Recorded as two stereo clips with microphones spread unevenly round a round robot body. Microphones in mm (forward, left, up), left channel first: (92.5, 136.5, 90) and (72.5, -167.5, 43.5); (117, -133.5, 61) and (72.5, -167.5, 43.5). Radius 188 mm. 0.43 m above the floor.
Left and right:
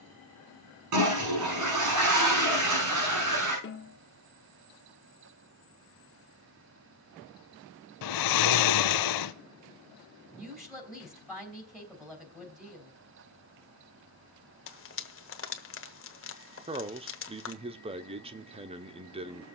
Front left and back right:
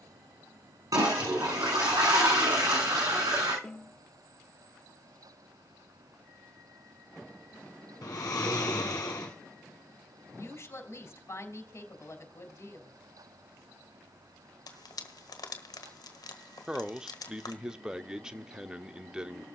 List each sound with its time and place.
0.9 s a toilet flushing: 135° right, 8 m
3.6 s a snare drum: 125° left, 1.6 m
8.0 s snoring: 75° left, 0.7 m
10.4 s a woman speaking: 10° right, 3.5 m
14.7 s frying: 35° left, 1.4 m
16.7 s a man speaking: 120° right, 0.8 m